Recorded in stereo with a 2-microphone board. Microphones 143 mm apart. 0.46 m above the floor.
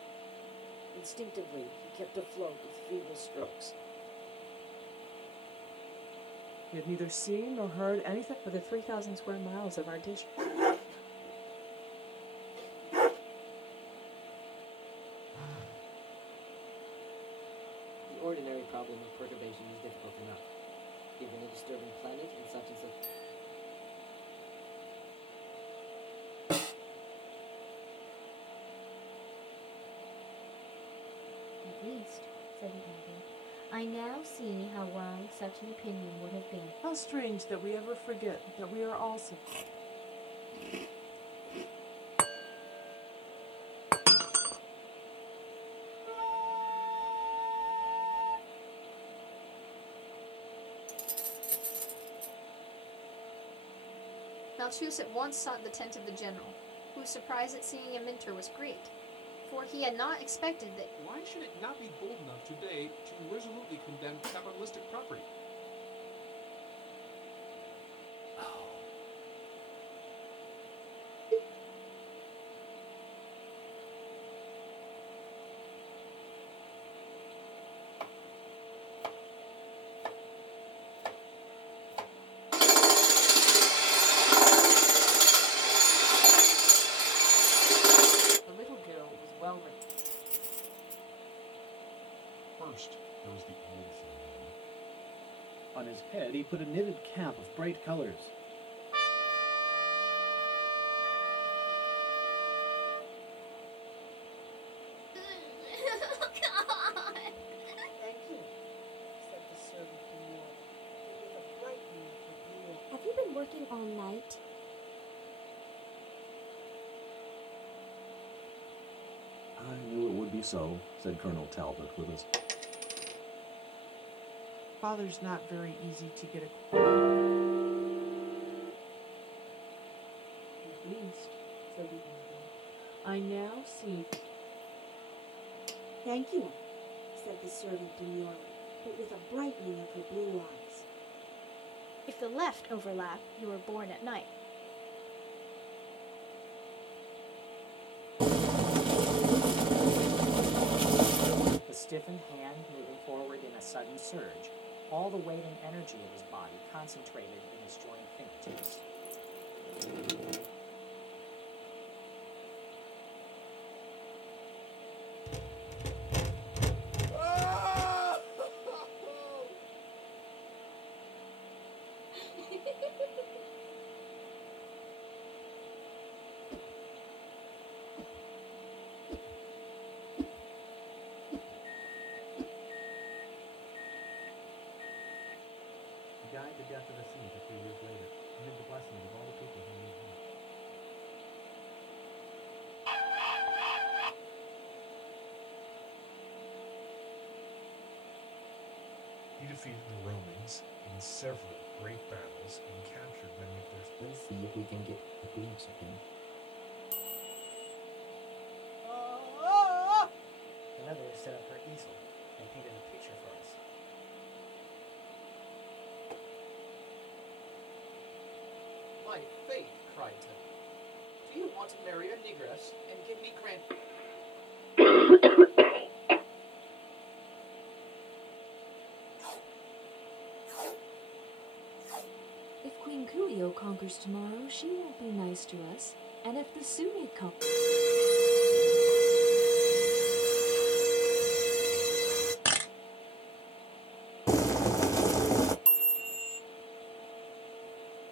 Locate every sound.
0.9 s a woman speaking: 30° right (ahead or behind), 1.4 m
6.7 s a woman speaking: 20° right (ahead or behind), 0.7 m
8.4 s a woman speaking: 25° left (ahead or behind), 0.8 m
10.4 s a dog barking: 50° right (ahead or behind), 1.1 m
15.3 s a phone buzzing: 5° right (ahead or behind), 0.5 m
18.1 s a man speaking: 40° right (ahead or behind), 1.1 m
23.0 s a bell: 30° right (ahead or behind), 1.0 m
26.5 s a snare drum: 30° right (ahead or behind), 2 m
31.6 s a woman speaking: centre (ahead or behind), 1.4 m
36.8 s a woman speaking: 20° left (ahead or behind), 0.8 m
39.5 s chewing: 70° right (ahead or behind), 0.8 m
42.2 s a chime: 10° left (ahead or behind), 0.6 m
44.1 s breaking glass: 15° right (ahead or behind), 0.5 m
46.0 s a flute: 45° right (ahead or behind), 0.7 m
50.9 s keys jangling: 35° right (ahead or behind), 0.7 m
54.6 s a woman speaking: 25° left (ahead or behind), 1.0 m
61.0 s a man speaking: 30° left (ahead or behind), 1.0 m
64.2 s dishes clattering: centre (ahead or behind), 1.5 m
68.4 s whispering: 10° left (ahead or behind), 0.8 m
71.3 s a cowbell: 20° right (ahead or behind), 1.3 m
78.0 s chopping: 40° right (ahead or behind), 2 m
82.5 s hammering: 30° right (ahead or behind), 1.5 m
88.5 s a woman speaking: 40° right (ahead or behind), 2 m
89.8 s keys jangling: 60° right (ahead or behind), 1.2 m
92.6 s a man speaking: 50° right (ahead or behind), 1.6 m
95.8 s a man speaking: 15° right (ahead or behind), 0.7 m
98.9 s a trumpet: 35° right (ahead or behind), 1.1 m
105.2 s crying: 30° right (ahead or behind), 1.4 m
108.0 s a woman speaking: 30° right (ahead or behind), 2 m
112.9 s a woman speaking: 40° right (ahead or behind), 1.0 m
119.6 s a man speaking: 20° right (ahead or behind), 0.7 m
122.3 s a dropped coin: 70° right (ahead or behind), 0.7 m
124.8 s a woman speaking: 10° right (ahead or behind), 0.8 m
126.7 s a piano: 40° right (ahead or behind), 0.6 m
130.6 s a woman speaking: 40° right (ahead or behind), 1.6 m
134.1 s chopping: 25° right (ahead or behind), 0.5 m
136.1 s a woman speaking: 20° right (ahead or behind), 1.2 m
142.1 s a woman speaking: centre (ahead or behind), 0.8 m
148.2 s boiling: 35° right (ahead or behind), 0.9 m
151.7 s a man speaking: 20° right (ahead or behind), 0.7 m
158.5 s dripping: 40° right (ahead or behind), 0.9 m
165.3 s a rattle: 55° left (ahead or behind), 0.6 m
167.1 s crying: 20° right (ahead or behind), 1.4 m
172.1 s laughter: 40° right (ahead or behind), 1.8 m
176.5 s a whoosh: 35° right (ahead or behind), 1.6 m
181.6 s a microwave: 40° left (ahead or behind), 0.7 m
186.2 s a man speaking: 15° left (ahead or behind), 1.0 m
192.9 s a scream: 40° right (ahead or behind), 2 m
199.4 s a man speaking: centre (ahead or behind), 2.0 m
204.0 s a man speaking: 40° right (ahead or behind), 1.6 m
206.9 s a chime: 5° right (ahead or behind), 1.5 m
208.8 s a scream: 40° right (ahead or behind), 2 m
210.8 s a man speaking: 20° right (ahead or behind), 2.0 m
216.1 s tapping: 70° right (ahead or behind), 1.0 m
219.0 s a man speaking: 25° right (ahead or behind), 2 m
223.7 s a cough: 30° right (ahead or behind), 1.3 m
229.2 s tape being pulled: 15° left (ahead or behind), 1.0 m
232.6 s a woman speaking: 35° right (ahead or behind), 1.0 m
237.4 s an alarm: 5° left (ahead or behind), 0.7 m
242.4 s a camera shutter: 15° left (ahead or behind), 1.0 m
244.3 s boiling: 20° left (ahead or behind), 0.7 m
245.7 s a chime: 60° right (ahead or behind), 0.8 m